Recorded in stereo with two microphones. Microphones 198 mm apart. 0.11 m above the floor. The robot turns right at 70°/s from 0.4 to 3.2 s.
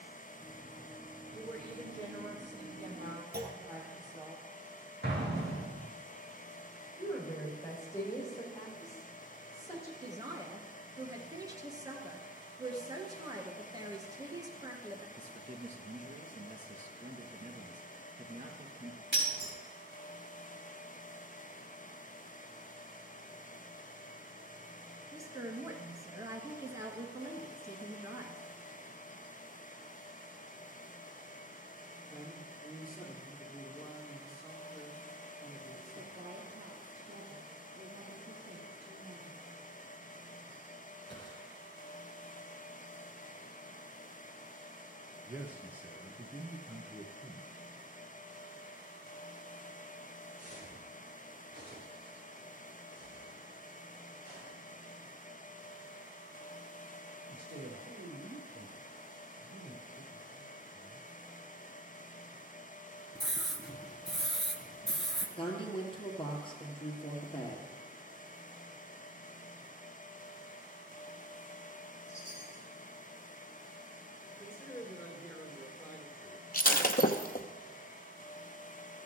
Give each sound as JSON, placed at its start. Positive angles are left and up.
{"t": 1.3, "sound": "a woman speaking", "azimuth_deg": -155, "distance_m": 4.0}
{"t": 3.3, "sound": "a clunk", "side_deg": -55, "distance_m": 1.7}
{"t": 5.0, "sound": "an explosion", "side_deg": -60, "distance_m": 4.5}
{"t": 7.0, "sound": "a woman speaking", "side_deg": 15, "distance_m": 5.0}
{"t": 10.0, "sound": "a man speaking", "side_deg": -20, "distance_m": 1.7}
{"t": 15.2, "sound": "a man speaking", "side_deg": -40, "distance_m": 1.5}
{"t": 19.1, "sound": "breaking glass", "side_deg": -65, "distance_m": 3.5}
{"t": 25.1, "sound": "a woman speaking", "side_deg": -15, "distance_m": 1.5}
{"t": 32.1, "sound": "a man speaking", "side_deg": 20, "distance_m": 3.0}
{"t": 36.0, "sound": "a woman speaking", "side_deg": -35, "distance_m": 3.0}
{"t": 41.1, "sound": "a gunshot", "side_deg": 20, "distance_m": 1.5}
{"t": 45.3, "sound": "a man speaking", "side_deg": -10, "distance_m": 1.3}
{"t": 50.4, "sound": "footsteps", "side_deg": -40, "distance_m": 5.5}
{"t": 57.3, "sound": "a man speaking", "side_deg": -70, "distance_m": 3.0}
{"t": 63.1, "sound": "a scream", "side_deg": 0, "distance_m": 1.4}
{"t": 65.4, "sound": "a woman speaking", "side_deg": 25, "distance_m": 2.0}
{"t": 72.1, "sound": "a chime", "side_deg": 15, "distance_m": 2.5}
{"t": 74.4, "sound": "a man speaking", "side_deg": 10, "distance_m": 1.8}
{"t": 76.5, "sound": "breaking glass", "side_deg": 45, "distance_m": 0.8}